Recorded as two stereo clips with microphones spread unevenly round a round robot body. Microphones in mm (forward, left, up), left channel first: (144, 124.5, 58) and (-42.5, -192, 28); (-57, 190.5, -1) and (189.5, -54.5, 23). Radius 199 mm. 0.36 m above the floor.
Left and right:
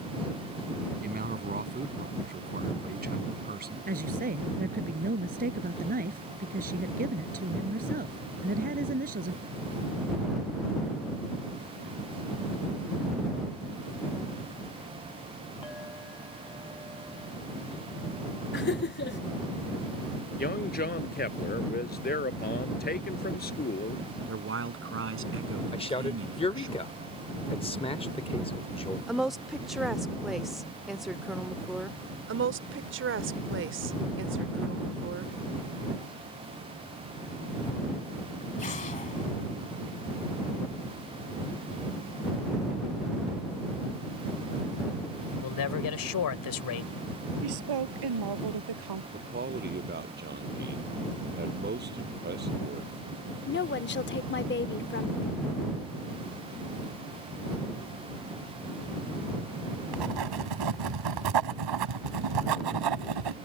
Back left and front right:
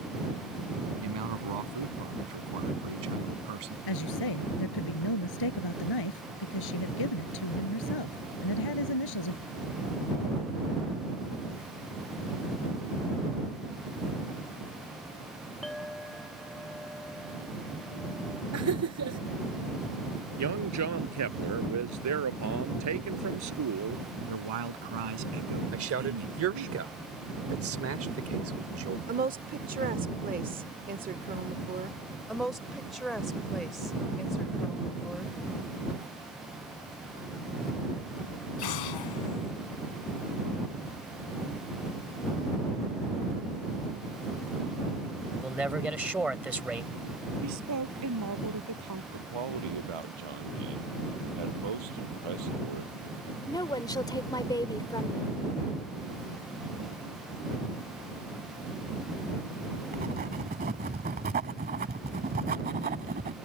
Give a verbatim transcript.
The amount of raw food products required by each Inuit person. As you say, there could be no mistake about the knife, because she had given it to him herself, and it had his initials of... Young John Kepler was thereupon taken from school. Their wild cries echoed. I shouted, "Eureka!" and smashed the case with joy. A most picturesque place, answered Colonel McClure. A most picturesque place, answered Colonel McClure. We'll never get ashore at this rate. We spoke and marveled at the comfort. Quality about John Bean had most impressive work. No one shall take my baby from me.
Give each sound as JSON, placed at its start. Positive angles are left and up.
{"t": 1.0, "sound": "a man speaking", "azimuth_deg": -55}
{"t": 3.9, "sound": "a woman speaking", "azimuth_deg": 170}
{"t": 15.6, "sound": "a clink", "azimuth_deg": 45}
{"t": 18.5, "sound": "laughter", "azimuth_deg": 0}
{"t": 20.4, "sound": "a man speaking", "azimuth_deg": -5}
{"t": 24.3, "sound": "a man speaking", "azimuth_deg": -65}
{"t": 25.7, "sound": "a man speaking", "azimuth_deg": -15}
{"t": 29.1, "sound": "a woman speaking", "azimuth_deg": -45}
{"t": 32.3, "sound": "a woman speaking", "azimuth_deg": -140}
{"t": 38.6, "sound": "an explosion", "azimuth_deg": 130}
{"t": 45.4, "sound": "a man speaking", "azimuth_deg": 45}
{"t": 47.4, "sound": "a woman speaking", "azimuth_deg": -100}
{"t": 49.1, "sound": "a man speaking", "azimuth_deg": -55}
{"t": 53.5, "sound": "a woman speaking", "azimuth_deg": 80}
{"t": 59.9, "sound": "writing", "azimuth_deg": -115}